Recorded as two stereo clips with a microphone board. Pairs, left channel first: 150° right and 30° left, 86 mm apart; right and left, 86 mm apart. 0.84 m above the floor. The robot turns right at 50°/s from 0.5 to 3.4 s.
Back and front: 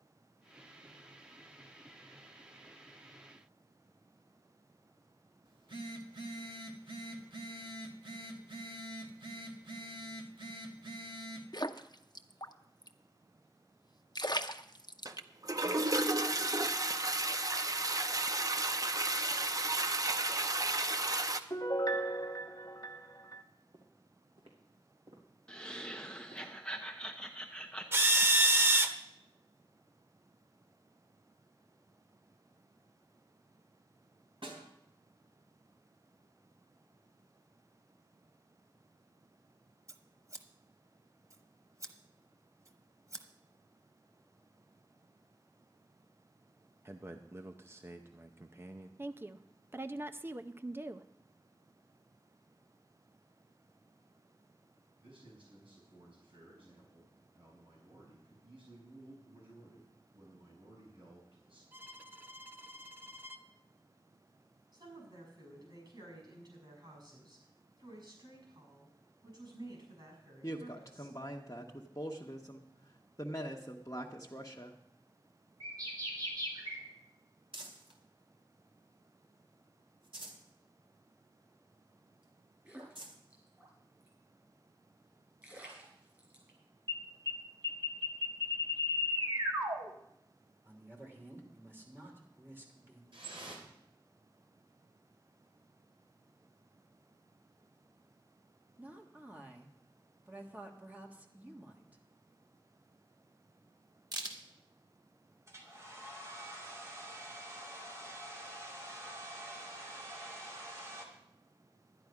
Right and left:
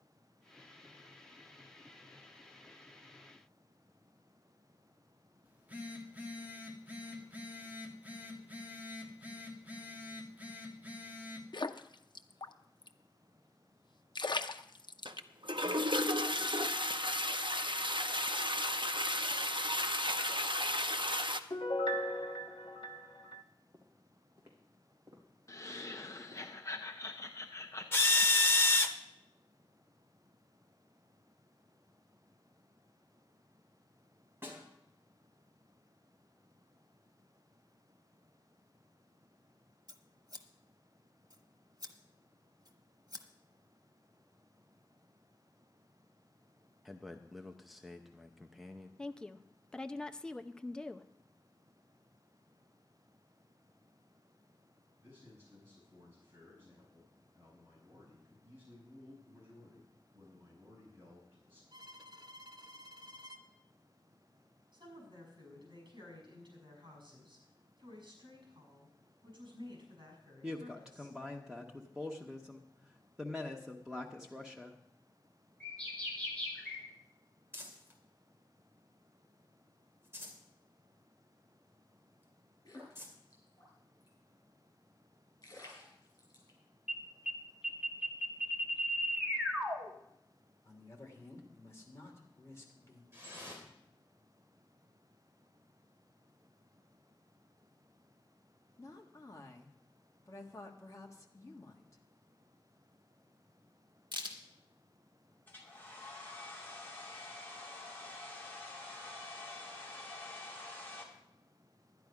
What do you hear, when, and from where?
5.5 s a phone buzzing: 20° left, 1.5 m
11.5 s a splash: 115° right, 0.5 m
15.1 s a toilet flushing: 75° left, 0.6 m
21.5 s a piano: 110° right, 0.9 m
23.7 s footsteps: 20° left, 2.5 m; by 26.5 s 50° left, 5 m
25.5 s laughter: 80° right, 0.8 m
27.9 s a drill: 30° right, 0.9 m
34.4 s a snare drum: 30° left, 3 m
39.9 s scissors: 70° left, 1.0 m
46.9 s a man speaking: 5° left, 0.7 m
49.0 s a woman speaking: 15° right, 0.5 m
55.0 s a man speaking: 30° left, 5 m
61.7 s a violin: 90° left, 1.0 m
64.7 s a woman speaking: 60° left, 6 m
70.4 s a woman speaking: 175° left, 0.9 m
75.6 s a bird: 15° right, 3.5 m
77.5 s crumpling: 30° left, 2 m
82.7 s a splash: 40° right, 6.5 m
86.9 s an alarm: 10° left, 1.9 m
90.6 s a man speaking: 35° right, 3 m
93.1 s dripping: 30° left, 3.5 m
98.8 s a woman speaking: 40° right, 1.4 m
104.1 s a crack: 65° left, 1.7 m
105.5 s a hair dryer: 25° right, 2.5 m